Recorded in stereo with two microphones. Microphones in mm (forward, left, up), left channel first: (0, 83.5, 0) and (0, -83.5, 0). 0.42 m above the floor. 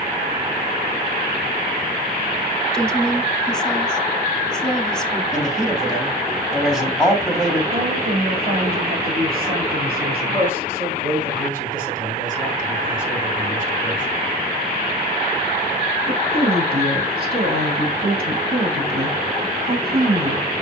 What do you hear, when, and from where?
2.7 s a woman speaking: 5° left (ahead or behind), 1.1 m
5.3 s a man speaking: centre (ahead or behind), 2.5 m
7.7 s a woman speaking: 65° right (ahead or behind), 1.7 m
10.3 s a man speaking: 55° right (ahead or behind), 6 m
16.1 s a woman speaking: 70° right (ahead or behind), 3.5 m